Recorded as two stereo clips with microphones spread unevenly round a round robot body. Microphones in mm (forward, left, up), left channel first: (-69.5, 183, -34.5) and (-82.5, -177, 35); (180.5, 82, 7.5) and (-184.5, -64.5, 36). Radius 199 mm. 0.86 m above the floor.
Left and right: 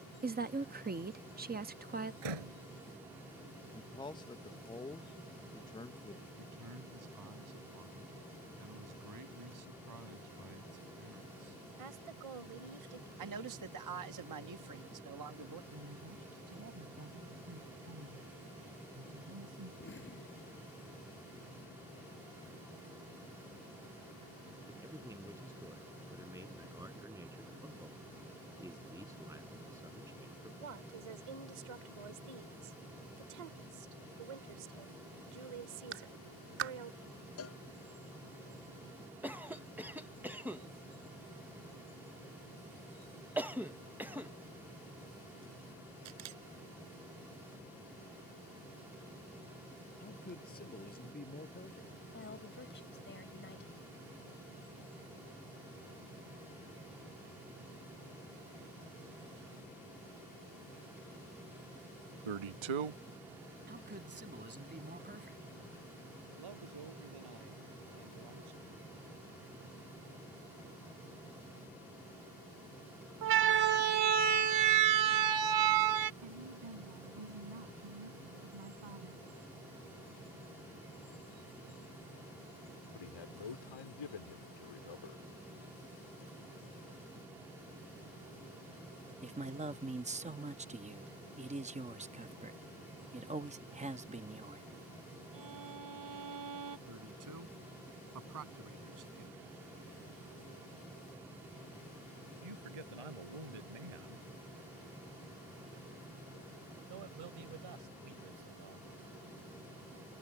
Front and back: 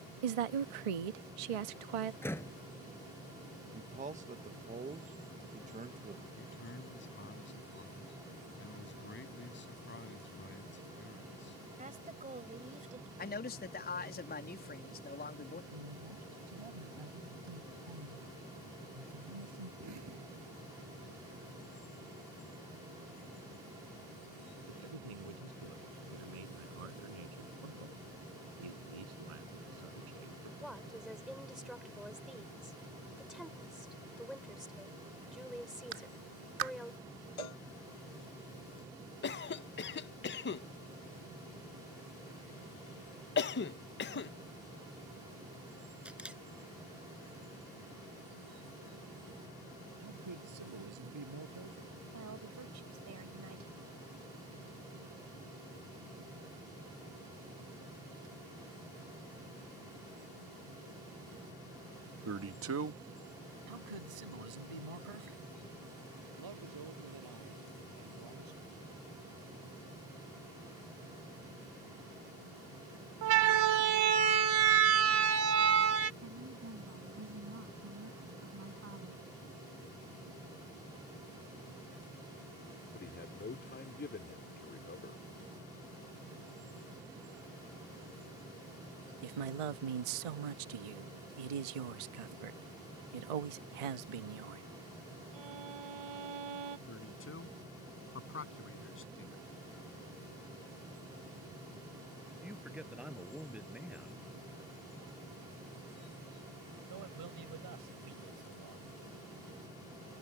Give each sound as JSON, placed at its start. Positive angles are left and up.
{"t": 0.2, "sound": "a woman speaking", "azimuth_deg": -165}
{"t": 2.2, "sound": "a door slam", "azimuth_deg": -65}
{"t": 3.7, "sound": "a man speaking", "azimuth_deg": 135}
{"t": 6.4, "sound": "a man speaking", "azimuth_deg": -45}
{"t": 11.8, "sound": "a woman speaking", "azimuth_deg": -85}
{"t": 13.2, "sound": "a man speaking", "azimuth_deg": -40}
{"t": 15.7, "sound": "a woman speaking", "azimuth_deg": -135}
{"t": 19.8, "sound": "an explosion", "azimuth_deg": 150}
{"t": 24.7, "sound": "a man speaking", "azimuth_deg": -175}
{"t": 30.6, "sound": "a woman speaking", "azimuth_deg": -70}
{"t": 35.9, "sound": "a clap", "azimuth_deg": -115}
{"t": 37.4, "sound": "a cowbell", "azimuth_deg": 25}
{"t": 39.2, "sound": "a cough", "azimuth_deg": 10}
{"t": 46.0, "sound": "a camera shutter", "azimuth_deg": -70}
{"t": 50.0, "sound": "a man speaking", "azimuth_deg": 155}
{"t": 52.1, "sound": "a woman speaking", "azimuth_deg": 150}
{"t": 62.2, "sound": "a man speaking", "azimuth_deg": -100}
{"t": 63.7, "sound": "a man speaking", "azimuth_deg": -155}
{"t": 66.3, "sound": "a man speaking", "azimuth_deg": -115}
{"t": 73.2, "sound": "a siren", "azimuth_deg": -130}
{"t": 76.2, "sound": "a woman speaking", "azimuth_deg": -100}
{"t": 82.9, "sound": "a man speaking", "azimuth_deg": 90}
{"t": 89.2, "sound": "a man speaking", "azimuth_deg": -170}
{"t": 95.3, "sound": "a violin", "azimuth_deg": -130}
{"t": 96.9, "sound": "a man speaking", "azimuth_deg": -40}
{"t": 102.4, "sound": "a man speaking", "azimuth_deg": -70}
{"t": 106.9, "sound": "a man speaking", "azimuth_deg": -115}